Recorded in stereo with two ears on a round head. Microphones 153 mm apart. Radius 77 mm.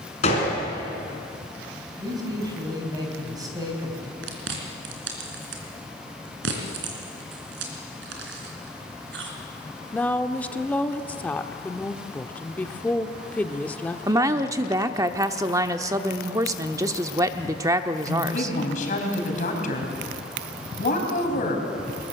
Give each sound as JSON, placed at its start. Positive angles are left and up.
{"t": 0.2, "sound": "a gunshot", "side_deg": 40, "distance_m": 5.0}
{"t": 2.0, "sound": "a man speaking", "side_deg": -20, "distance_m": 4.0}
{"t": 4.2, "sound": "chewing", "side_deg": -70, "distance_m": 3.5}
{"t": 9.9, "sound": "a woman speaking", "side_deg": 10, "distance_m": 0.9}
{"t": 14.1, "sound": "a woman speaking", "side_deg": -20, "distance_m": 0.8}
{"t": 18.1, "sound": "a woman speaking", "side_deg": 50, "distance_m": 3.5}